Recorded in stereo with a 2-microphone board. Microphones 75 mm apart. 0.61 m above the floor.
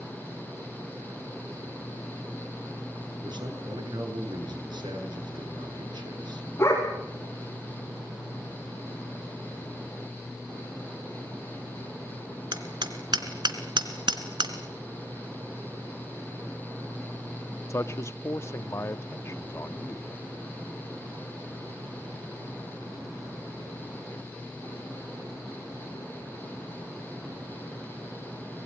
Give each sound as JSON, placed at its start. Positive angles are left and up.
{"t": 3.2, "sound": "a man speaking", "side_deg": -75, "distance_m": 7.5}
{"t": 6.6, "sound": "a dog barking", "side_deg": 35, "distance_m": 9.0}
{"t": 12.5, "sound": "hammering", "side_deg": -75, "distance_m": 2.5}
{"t": 17.7, "sound": "a man speaking", "side_deg": 35, "distance_m": 0.6}